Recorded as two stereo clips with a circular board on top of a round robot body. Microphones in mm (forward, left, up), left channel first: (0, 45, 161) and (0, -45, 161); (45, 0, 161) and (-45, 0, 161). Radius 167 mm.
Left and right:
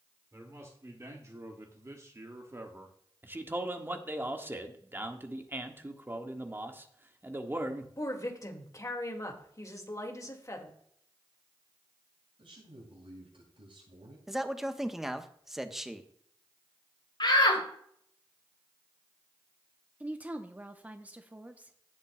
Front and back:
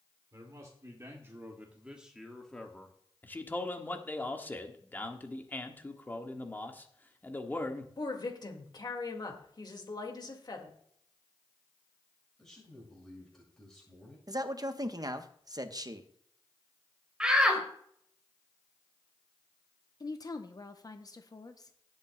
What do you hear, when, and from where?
0.3 s a man speaking: 140° right, 2 m; by 3.0 s 50° right, 1.5 m
3.2 s a man speaking: 50° right, 1.5 m
8.0 s a woman speaking: 40° left, 2 m
12.4 s a man speaking: 85° right, 6.5 m
14.3 s a man speaking: 175° right, 1.2 m
17.2 s a shout: 100° left, 3 m
20.0 s a woman speaking: 25° right, 1.0 m